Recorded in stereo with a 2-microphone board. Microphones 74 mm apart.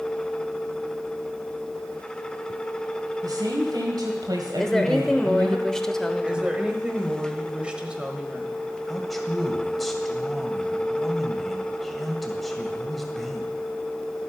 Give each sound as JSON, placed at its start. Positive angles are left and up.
{"t": 3.2, "sound": "a woman speaking", "side_deg": -55, "distance_m": 1.8}
{"t": 4.6, "sound": "a woman speaking", "side_deg": 5, "distance_m": 1.0}
{"t": 6.2, "sound": "a woman speaking", "side_deg": -10, "distance_m": 1.7}
{"t": 8.9, "sound": "a man speaking", "side_deg": 0, "distance_m": 2.0}